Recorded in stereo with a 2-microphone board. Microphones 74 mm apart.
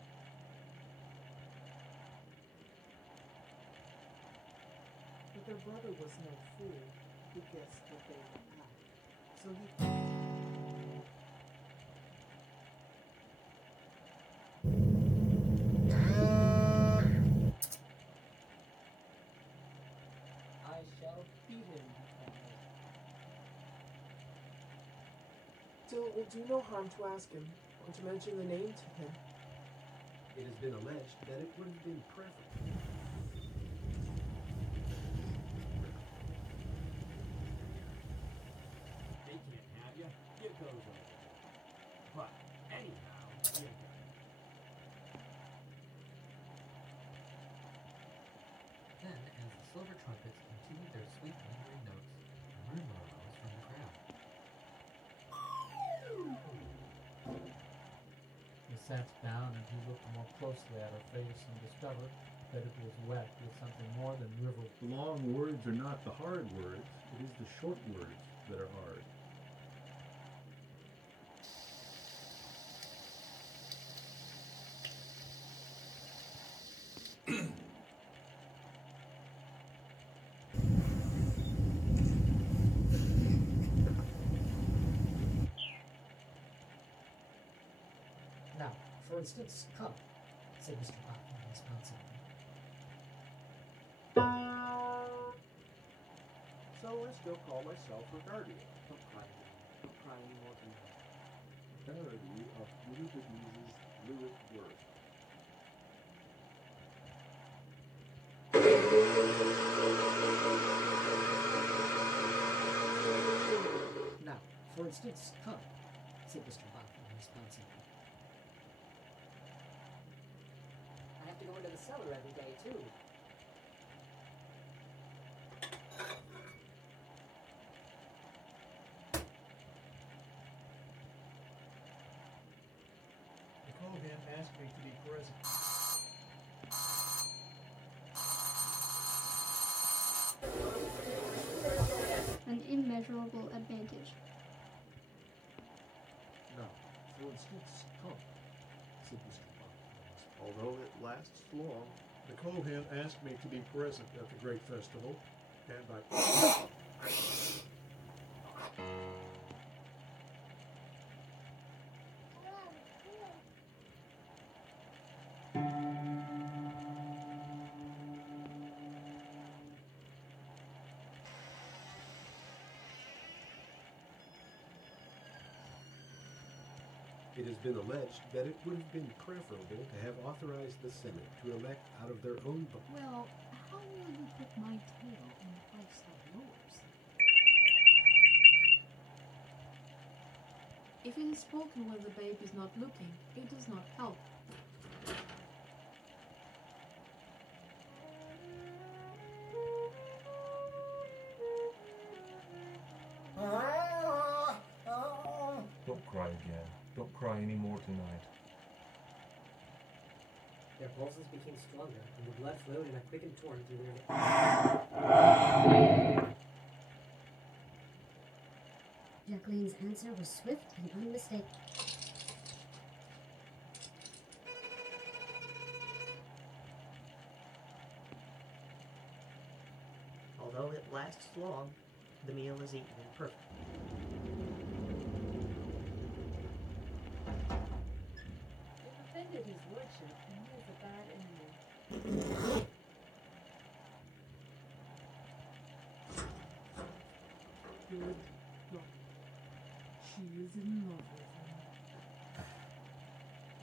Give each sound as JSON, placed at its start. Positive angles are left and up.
{"t": 5.3, "sound": "a woman speaking", "side_deg": 30, "distance_m": 1.9}
{"t": 9.8, "sound": "a guitar", "side_deg": 25, "distance_m": 2.0}
{"t": 14.6, "sound": "a phone buzzing", "side_deg": -15, "distance_m": 0.7}
{"t": 17.6, "sound": "scissors", "side_deg": -30, "distance_m": 1.0}
{"t": 20.6, "sound": "a woman speaking", "side_deg": 20, "distance_m": 2.5}
{"t": 25.9, "sound": "a woman speaking", "side_deg": 45, "distance_m": 1.9}
{"t": 30.4, "sound": "a man speaking", "side_deg": 10, "distance_m": 1.4}
{"t": 32.5, "sound": "a camera shutter", "side_deg": 5, "distance_m": 0.8}
{"t": 39.3, "sound": "a man speaking", "side_deg": -20, "distance_m": 1.6}
{"t": 43.4, "sound": "scissors", "side_deg": 75, "distance_m": 1.0}
{"t": 49.0, "sound": "a man speaking", "side_deg": 10, "distance_m": 1.5}
{"t": 55.3, "sound": "crushing", "side_deg": 45, "distance_m": 2.0}
{"t": 58.7, "sound": "a man speaking", "side_deg": 50, "distance_m": 2.5}
{"t": 64.8, "sound": "a man speaking", "side_deg": -20, "distance_m": 1.3}
{"t": 71.4, "sound": "frying", "side_deg": -50, "distance_m": 0.6}
{"t": 77.3, "sound": "throat clearing", "side_deg": 5, "distance_m": 0.8}
{"t": 80.5, "sound": "a camera shutter", "side_deg": 45, "distance_m": 0.5}
{"t": 85.6, "sound": "a bird", "side_deg": -5, "distance_m": 1.0}
{"t": 88.5, "sound": "a man speaking", "side_deg": 35, "distance_m": 2.0}
{"t": 94.2, "sound": "a piano", "side_deg": 35, "distance_m": 2.5}
{"t": 96.8, "sound": "a man speaking", "side_deg": 35, "distance_m": 1.7}
{"t": 98.9, "sound": "a man speaking", "side_deg": 50, "distance_m": 1.8}
{"t": 101.7, "sound": "a man speaking", "side_deg": 45, "distance_m": 1.7}
{"t": 108.5, "sound": "a blender", "side_deg": 35, "distance_m": 2.0}
{"t": 114.2, "sound": "a man speaking", "side_deg": 5, "distance_m": 2.0}
{"t": 121.2, "sound": "a man speaking", "side_deg": 40, "distance_m": 2.5}
{"t": 125.5, "sound": "dishes clattering", "side_deg": 20, "distance_m": 1.0}
{"t": 129.1, "sound": "a door slam", "side_deg": 45, "distance_m": 2.5}
{"t": 133.6, "sound": "a man speaking", "side_deg": 30, "distance_m": 1.9}
{"t": 135.4, "sound": "a doorbell", "side_deg": 0, "distance_m": 1.6}
{"t": 140.4, "sound": "frying", "side_deg": 35, "distance_m": 2.5}
{"t": 142.5, "sound": "a woman speaking", "side_deg": 15, "distance_m": 1.0}
{"t": 146.5, "sound": "a man speaking", "side_deg": 35, "distance_m": 1.3}
{"t": 150.4, "sound": "a man speaking", "side_deg": 20, "distance_m": 1.1}
{"t": 152.2, "sound": "a man speaking", "side_deg": 0, "distance_m": 1.5}
{"t": 156.1, "sound": "breathing", "side_deg": 40, "distance_m": 0.9}
{"t": 158.8, "sound": "a piano", "side_deg": 15, "distance_m": 1.0}
{"t": 162.3, "sound": "a child speaking", "side_deg": -10, "distance_m": 1.3}
{"t": 165.5, "sound": "a piano", "side_deg": 40, "distance_m": 2.5}
{"t": 171.2, "sound": "a squeak", "side_deg": 50, "distance_m": 1.0}
{"t": 177.4, "sound": "a man speaking", "side_deg": 0, "distance_m": 1.3}
{"t": 182.9, "sound": "a woman speaking", "side_deg": -15, "distance_m": 1.3}
{"t": 187.2, "sound": "an alarm", "side_deg": 10, "distance_m": 0.9}
{"t": 191.0, "sound": "a woman speaking", "side_deg": 20, "distance_m": 1.1}
{"t": 194.5, "sound": "a rattle", "side_deg": 10, "distance_m": 0.8}
{"t": 197.9, "sound": "a flute", "side_deg": 30, "distance_m": 1.8}
{"t": 203.4, "sound": "crying", "side_deg": 45, "distance_m": 1.6}
{"t": 205.9, "sound": "a man speaking", "side_deg": 5, "distance_m": 2.5}
{"t": 210.8, "sound": "a man speaking", "side_deg": 30, "distance_m": 2.0}
{"t": 214.1, "sound": "breathing", "side_deg": 25, "distance_m": 0.9}
{"t": 219.3, "sound": "a woman speaking", "side_deg": 5, "distance_m": 2.5}
{"t": 221.5, "sound": "a pop", "side_deg": 30, "distance_m": 1.2}
{"t": 224.4, "sound": "a violin", "side_deg": -45, "distance_m": 0.5}
{"t": 230.4, "sound": "a man speaking", "side_deg": 10, "distance_m": 1.2}
{"t": 233.5, "sound": "a sliding door", "side_deg": 40, "distance_m": 1.1}
{"t": 238.8, "sound": "a woman speaking", "side_deg": -15, "distance_m": 1.6}
{"t": 241.9, "sound": "a zipper", "side_deg": 70, "distance_m": 0.9}
{"t": 246.1, "sound": "a cupboard door", "side_deg": 35, "distance_m": 1.4}
{"t": 247.9, "sound": "a woman speaking", "side_deg": 10, "distance_m": 2.0}
{"t": 251.9, "sound": "a cupboard door", "side_deg": -30, "distance_m": 1.1}